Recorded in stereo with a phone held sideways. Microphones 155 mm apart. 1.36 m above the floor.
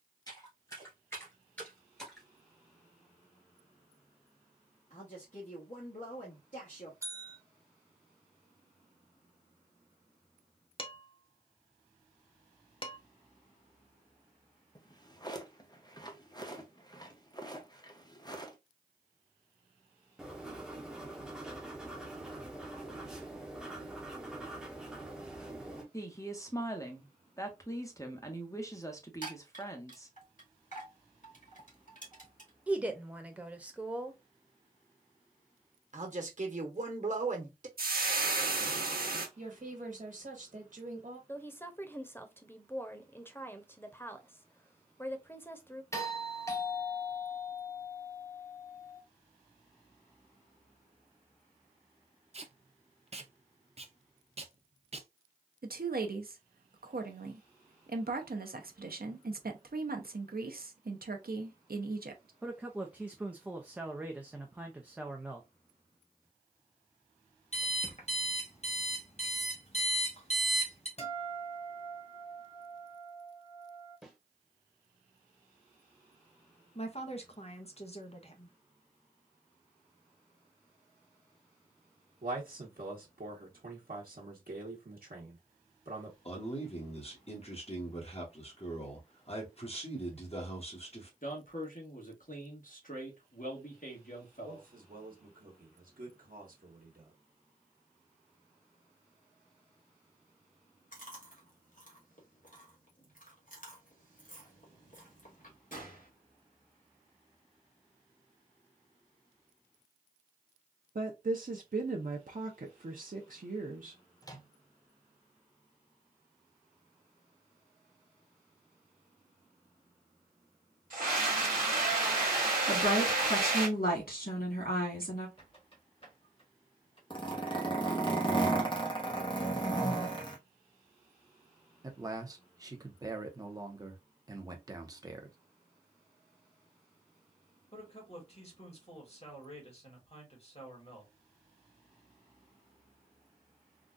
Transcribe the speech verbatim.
I'll just give you one blow and dash you. He, he is smiling. That pleased him, and he wishes us to be his friends. He didn't want to go to school. I'll just give you one blow and... Your fevers are such that during all... Though he suffered himself to be borne in triumph to the palace, where the princess threw... The two ladies, accordingly, embarked on this expedition and spent three months in Greece, in Turkey, in Egypt. Put a couple of teaspoonsful of saleratus in a pint of sour milk. My father's clients deserted him. Blythe Syphilis bore her twenty-five summers gaily from the train, but on the... On leaving this interesting but hapless girl, I proceeded to the house of Stiff... John Pershing was a clean, straight, well-behaved young fellow. Wolf, as well as Mukoki, has good cause for what he done. But this has been in my pocket for six years. A bright, questioning light shone in her eyes, and a... At last, she could bear it no longer, and went downstairs. Put a couple of teaspoonsful of saleratus in a pint of sour milk.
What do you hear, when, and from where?
0.3 s footsteps: 25° left (ahead or behind), 2 m; by 2.3 s centre (ahead or behind), 1.5 m
4.9 s a man speaking: 55° left (ahead or behind), 1.2 m
7.0 s a bell: 20° right (ahead or behind), 0.7 m
10.8 s dishes clattering: 35° left (ahead or behind), 0.5 m
14.8 s a drawer: 25° left (ahead or behind), 0.6 m
20.2 s writing: 5° right (ahead or behind), 0.9 m
25.9 s a woman speaking: 20° left (ahead or behind), 0.9 m
29.2 s a chime: 55° left (ahead or behind), 2 m
32.7 s a woman speaking: 10° right (ahead or behind), 0.7 m
35.9 s a man speaking: 55° right (ahead or behind), 1.1 m
37.8 s frying: 75° right (ahead or behind), 0.9 m
39.4 s a woman speaking: 60° right (ahead or behind), 1.5 m
41.3 s a woman speaking: 15° left (ahead or behind), 0.6 m
45.9 s a doorbell: 20° left (ahead or behind), 1.0 m
52.3 s tape being pulled: 45° right (ahead or behind), 0.6 m
55.6 s a woman speaking: 85° right, 0.7 m
62.4 s a man speaking: 10° right (ahead or behind), 0.5 m
67.5 s an alarm clock: 45° left (ahead or behind), 1.0 m
71.0 s a guitar: 45° left (ahead or behind), 1.5 m
74.0 s a snare drum: 5° right (ahead or behind), 0.9 m
76.8 s a woman speaking: 45° left (ahead or behind), 0.7 m
82.2 s a man speaking: 80° right, 1.0 m
86.2 s a man speaking: 45° left (ahead or behind), 1.4 m
91.2 s a man speaking: 65° left (ahead or behind), 1.6 m
94.4 s a man speaking: 70° right (ahead or behind), 1.1 m
100.9 s chewing: 60° left (ahead or behind), 1.3 m
105.7 s a gunshot: 65° left (ahead or behind), 2 m
111.0 s a woman speaking: 65° right (ahead or behind), 0.6 m
114.2 s a microwave: 25° left (ahead or behind), 0.6 m
120.9 s a scream: 60° right (ahead or behind), 1.0 m
122.7 s a woman speaking: 85° left, 1.9 m
125.4 s a squeak: 35° left (ahead or behind), 1.6 m
127.1 s a zipper: 35° left (ahead or behind), 1.0 m
131.8 s a man speaking: 25° right (ahead or behind), 0.8 m
137.7 s a man speaking: 45° left (ahead or behind), 1.8 m